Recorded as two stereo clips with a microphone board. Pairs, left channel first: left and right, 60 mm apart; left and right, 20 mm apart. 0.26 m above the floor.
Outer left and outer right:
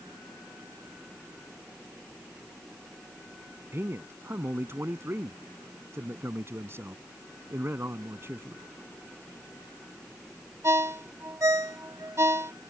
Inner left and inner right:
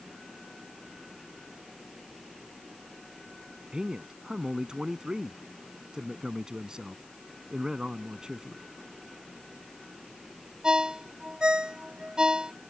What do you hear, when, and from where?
3.7 s a man speaking: 45° right (ahead or behind)
10.6 s a ringtone: 50° right (ahead or behind)